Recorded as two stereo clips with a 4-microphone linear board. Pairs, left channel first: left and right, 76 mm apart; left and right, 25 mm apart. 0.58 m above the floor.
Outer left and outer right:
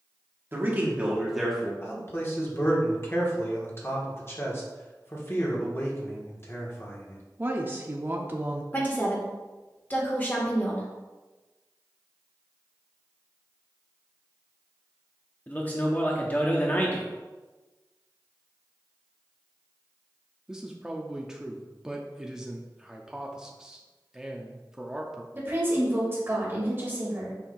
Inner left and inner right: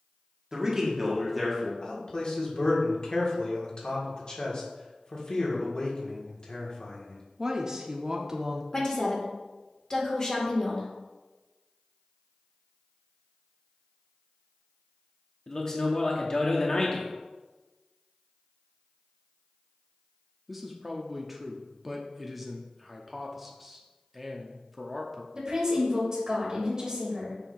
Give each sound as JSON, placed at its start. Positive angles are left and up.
{"t": 0.5, "sound": "a man speaking", "side_deg": -30, "distance_m": 1.4}
{"t": 1.8, "sound": "a man speaking", "side_deg": 35, "distance_m": 1.7}
{"t": 7.4, "sound": "a woman speaking", "side_deg": -25, "distance_m": 0.8}
{"t": 8.7, "sound": "a woman speaking", "side_deg": 25, "distance_m": 1.9}
{"t": 15.5, "sound": "a man speaking", "side_deg": 25, "distance_m": 0.8}
{"t": 20.5, "sound": "a man speaking", "side_deg": -5, "distance_m": 0.6}
{"t": 25.3, "sound": "a woman speaking", "side_deg": -30, "distance_m": 2.5}